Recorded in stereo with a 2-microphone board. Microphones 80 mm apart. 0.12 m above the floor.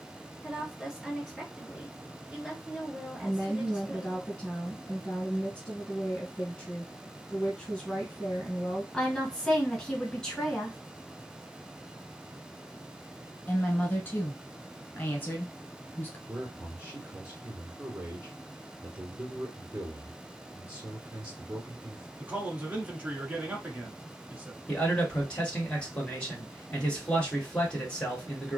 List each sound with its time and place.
0.4 s a woman speaking: 10° right (ahead or behind), 2.0 m
3.2 s a woman speaking: 10° left (ahead or behind), 1.3 m
8.9 s a woman speaking: 10° left (ahead or behind), 1.3 m
13.5 s a woman speaking: 25° left (ahead or behind), 1.1 m
16.3 s a man speaking: 20° right (ahead or behind), 2.5 m
22.2 s a man speaking: 20° right (ahead or behind), 1.1 m
24.7 s a man speaking: 15° left (ahead or behind), 1.7 m